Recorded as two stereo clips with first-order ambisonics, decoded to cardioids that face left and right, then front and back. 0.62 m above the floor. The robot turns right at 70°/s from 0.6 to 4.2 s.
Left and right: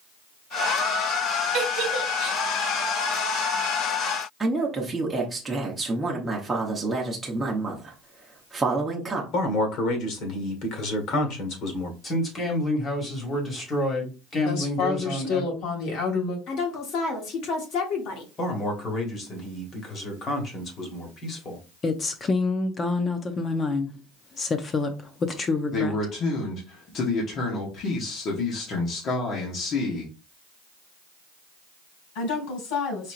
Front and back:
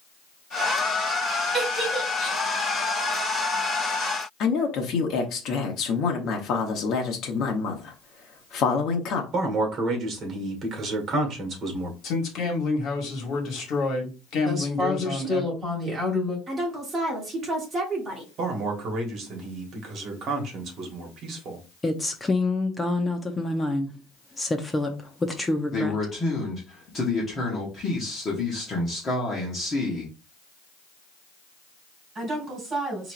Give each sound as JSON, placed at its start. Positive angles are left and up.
{"t": 1.5, "sound": "a giggle", "azimuth_deg": -115, "distance_m": 2.5}
{"t": 4.4, "sound": "a woman speaking", "azimuth_deg": -15, "distance_m": 1.0}
{"t": 9.3, "sound": "a man speaking", "azimuth_deg": 125, "distance_m": 1.7}
{"t": 12.0, "sound": "a man speaking", "azimuth_deg": 30, "distance_m": 1.7}
{"t": 14.4, "sound": "a woman speaking", "azimuth_deg": 105, "distance_m": 2.5}
{"t": 16.5, "sound": "a woman speaking", "azimuth_deg": 115, "distance_m": 1.5}
{"t": 18.4, "sound": "a man speaking", "azimuth_deg": 145, "distance_m": 1.6}
{"t": 21.8, "sound": "a woman speaking", "azimuth_deg": 70, "distance_m": 0.6}
{"t": 25.7, "sound": "a man speaking", "azimuth_deg": 60, "distance_m": 1.5}
{"t": 32.1, "sound": "a woman speaking", "azimuth_deg": 115, "distance_m": 3.0}